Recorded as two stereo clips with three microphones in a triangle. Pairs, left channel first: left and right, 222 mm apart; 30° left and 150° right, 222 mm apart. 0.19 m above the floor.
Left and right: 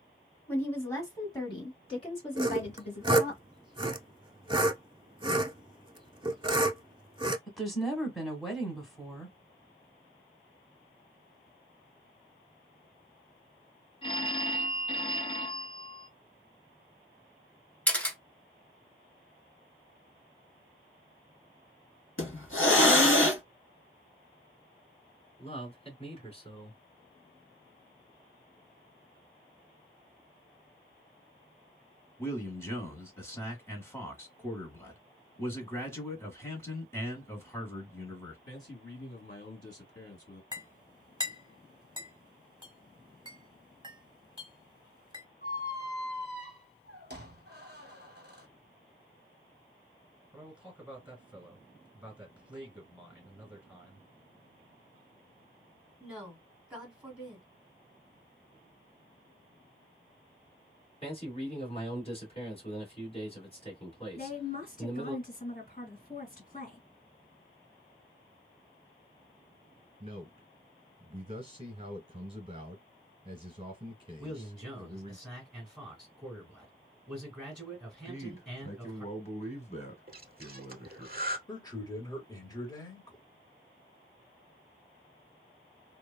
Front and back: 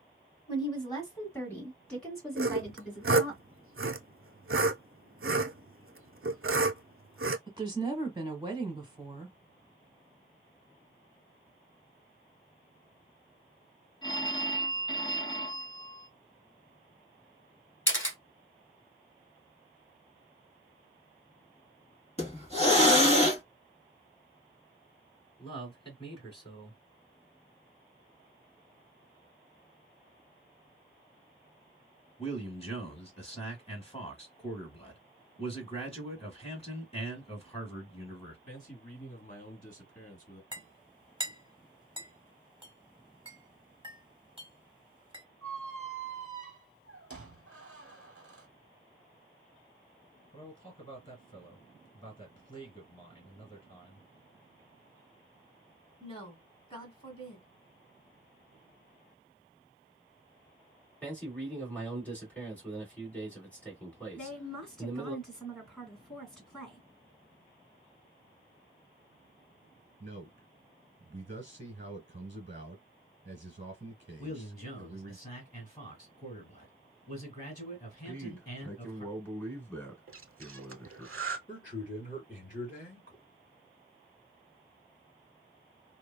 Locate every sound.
0.5 s a woman speaking: 15° left, 1.2 m; by 3.4 s 130° left, 1.7 m
2.4 s sawing: 160° right, 0.5 m
7.5 s a woman speaking: straight behind, 1.2 m
14.0 s a phone ringing: 70° left, 0.7 m
17.9 s a camera shutter: 5° left, 0.8 m
22.2 s a hiss: 85° left, 0.8 m
25.4 s a man speaking: 65° left, 1.9 m
32.2 s a man speaking: 25° left, 1.2 m
38.5 s a man speaking: 65° left, 2 m
40.5 s a clink: 120° right, 1.0 m
45.4 s a squeak: 135° right, 0.8 m
50.3 s a man speaking: 10° right, 1.8 m
56.0 s a woman speaking: 10° right, 1.5 m
61.0 s a man speaking: 105° left, 1.7 m
64.2 s a woman speaking: 115° left, 1.8 m
70.0 s a man speaking: 130° right, 1.2 m
74.2 s a man speaking: 5° right, 1.8 m
78.0 s a man speaking: 105° left, 1.8 m
80.1 s breathing: 140° right, 0.6 m
81.5 s a man speaking: 30° left, 1.2 m